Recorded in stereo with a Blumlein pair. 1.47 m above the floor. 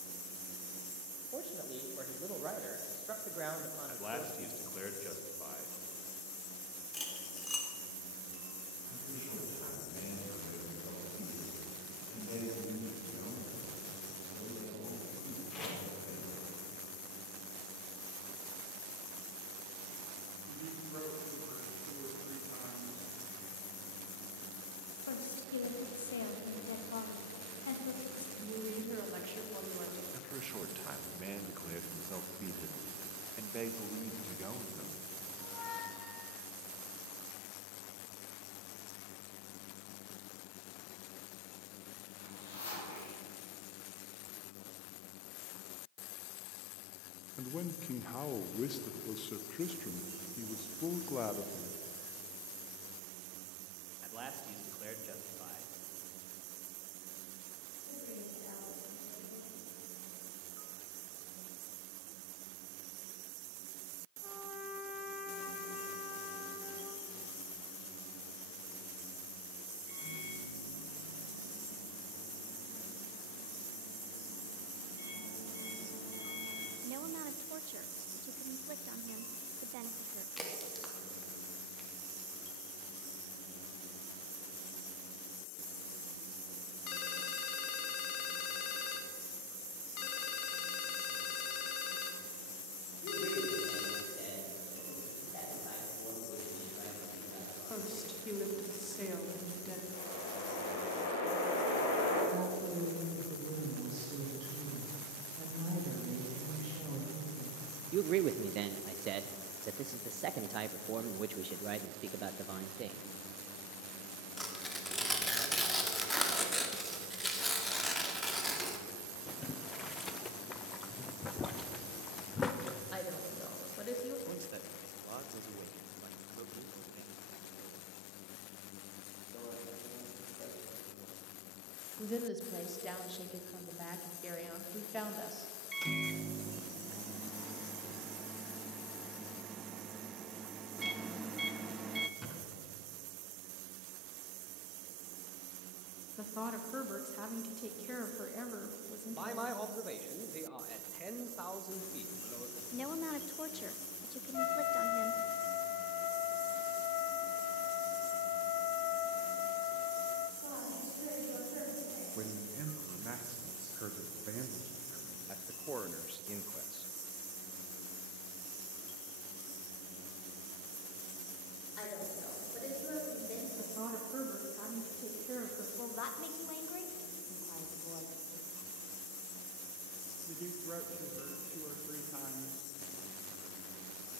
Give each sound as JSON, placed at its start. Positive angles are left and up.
{"t": 1.3, "sound": "a man speaking", "azimuth_deg": -20, "distance_m": 1.3}
{"t": 3.9, "sound": "a man speaking", "azimuth_deg": 15, "distance_m": 2.5}
{"t": 6.9, "sound": "cutlery clinking", "azimuth_deg": 5, "distance_m": 3.0}
{"t": 8.9, "sound": "a man speaking", "azimuth_deg": 60, "distance_m": 7.5}
{"t": 15.5, "sound": "tape being pulled", "azimuth_deg": 25, "distance_m": 5.0}
{"t": 20.4, "sound": "a man speaking", "azimuth_deg": -60, "distance_m": 4.0}
{"t": 25.1, "sound": "a woman speaking", "azimuth_deg": 70, "distance_m": 1.6}
{"t": 28.4, "sound": "a woman speaking", "azimuth_deg": -45, "distance_m": 2.5}
{"t": 30.1, "sound": "a man speaking", "azimuth_deg": -20, "distance_m": 1.6}
{"t": 35.4, "sound": "a squeak", "azimuth_deg": 35, "distance_m": 1.6}
{"t": 42.2, "sound": "a zipper", "azimuth_deg": 70, "distance_m": 7.0}
{"t": 47.4, "sound": "a man speaking", "azimuth_deg": 25, "distance_m": 1.0}
{"t": 54.0, "sound": "a man speaking", "azimuth_deg": -20, "distance_m": 2.0}
{"t": 57.8, "sound": "a woman speaking", "azimuth_deg": 70, "distance_m": 6.5}
{"t": 64.2, "sound": "a trumpet", "azimuth_deg": 10, "distance_m": 2.0}
{"t": 69.9, "sound": "a microwave", "azimuth_deg": 65, "distance_m": 7.5}
{"t": 76.8, "sound": "a woman speaking", "azimuth_deg": -50, "distance_m": 0.6}
{"t": 80.4, "sound": "a crack", "azimuth_deg": 5, "distance_m": 3.5}
{"t": 86.9, "sound": "a ringtone", "azimuth_deg": 45, "distance_m": 1.6}
{"t": 93.0, "sound": "a man speaking", "azimuth_deg": 50, "distance_m": 5.0}
{"t": 97.7, "sound": "a woman speaking", "azimuth_deg": 10, "distance_m": 3.0}
{"t": 99.9, "sound": "a whoosh", "azimuth_deg": 60, "distance_m": 5.0}
{"t": 102.3, "sound": "a woman speaking", "azimuth_deg": -40, "distance_m": 3.0}
{"t": 107.9, "sound": "a man speaking", "azimuth_deg": -35, "distance_m": 0.5}
{"t": 114.4, "sound": "tearing paper", "azimuth_deg": 5, "distance_m": 2.0}
{"t": 119.3, "sound": "boiling", "azimuth_deg": 20, "distance_m": 1.0}
{"t": 122.9, "sound": "a woman speaking", "azimuth_deg": 10, "distance_m": 2.5}
{"t": 124.3, "sound": "a man speaking", "azimuth_deg": -60, "distance_m": 0.9}
{"t": 129.3, "sound": "a microwave", "azimuth_deg": 45, "distance_m": 3.0}
{"t": 132.0, "sound": "a woman speaking", "azimuth_deg": 0, "distance_m": 2.5}
{"t": 135.7, "sound": "a microwave", "azimuth_deg": -10, "distance_m": 0.8}
{"t": 142.2, "sound": "a thud", "azimuth_deg": 0, "distance_m": 4.0}
{"t": 146.2, "sound": "a woman speaking", "azimuth_deg": 10, "distance_m": 1.9}
{"t": 149.1, "sound": "a man speaking", "azimuth_deg": 0, "distance_m": 1.7}
{"t": 152.7, "sound": "a woman speaking", "azimuth_deg": 20, "distance_m": 0.9}
{"t": 154.3, "sound": "a trumpet", "azimuth_deg": 50, "distance_m": 0.6}
{"t": 160.4, "sound": "a woman speaking", "azimuth_deg": -70, "distance_m": 4.5}
{"t": 162.2, "sound": "a man speaking", "azimuth_deg": -40, "distance_m": 1.1}
{"t": 165.3, "sound": "a man speaking", "azimuth_deg": -10, "distance_m": 0.6}
{"t": 171.8, "sound": "a woman speaking", "azimuth_deg": 30, "distance_m": 6.5}
{"t": 173.6, "sound": "a woman speaking", "azimuth_deg": -25, "distance_m": 2.5}
{"t": 175.8, "sound": "a woman speaking", "azimuth_deg": 45, "distance_m": 1.8}
{"t": 180.3, "sound": "a man speaking", "azimuth_deg": -10, "distance_m": 1.6}